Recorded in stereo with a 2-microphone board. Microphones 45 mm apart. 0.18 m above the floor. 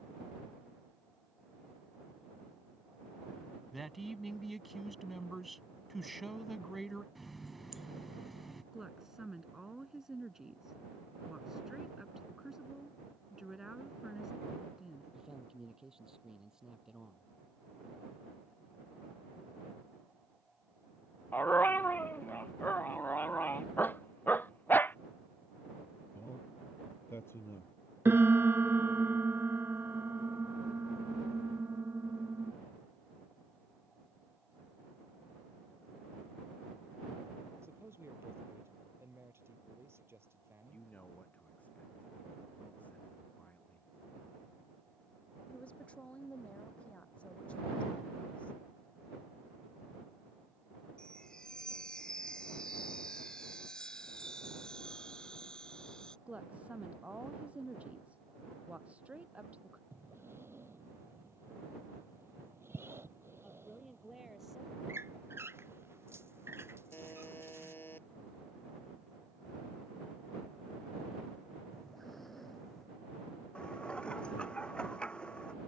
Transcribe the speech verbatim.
That evening, the accused members, to show the greater... Gluck summoned all his energies, walked straight up to the crucible, drew it out of the furnace, and walked in. He found the communication screen and snapped it on. Oh, that's enough. Suppose we are both right, and Meredith equally suggested Fanny. You know what to expect, Will said quietly. He was patrolling the narrow piazza which led to the house. Gluck summoned all his energies, walked straight up to the... A brilliant glare suddenly...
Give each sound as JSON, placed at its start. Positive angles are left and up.
{"t": 3.7, "sound": "a man speaking", "side_deg": 0}
{"t": 7.2, "sound": "a running tap", "side_deg": 0}
{"t": 8.7, "sound": "a woman speaking", "side_deg": -10}
{"t": 15.1, "sound": "a man speaking", "side_deg": -15}
{"t": 21.3, "sound": "a dog barking", "side_deg": 45}
{"t": 26.1, "sound": "a man speaking", "side_deg": 65}
{"t": 28.1, "sound": "a piano", "side_deg": -65}
{"t": 37.6, "sound": "a man speaking", "side_deg": -75}
{"t": 40.7, "sound": "a man speaking", "side_deg": 35}
{"t": 45.5, "sound": "a woman speaking", "side_deg": 30}
{"t": 51.0, "sound": "a chime", "side_deg": 20}
{"t": 56.3, "sound": "a woman speaking", "side_deg": -30}
{"t": 59.9, "sound": "breathing", "side_deg": -70}
{"t": 63.4, "sound": "a woman speaking", "side_deg": -5}
{"t": 64.9, "sound": "a squeak", "side_deg": -70}
{"t": 66.9, "sound": "a buzzer", "side_deg": 55}
{"t": 71.7, "sound": "breathing", "side_deg": 5}
{"t": 73.5, "sound": "dishes clattering", "side_deg": 25}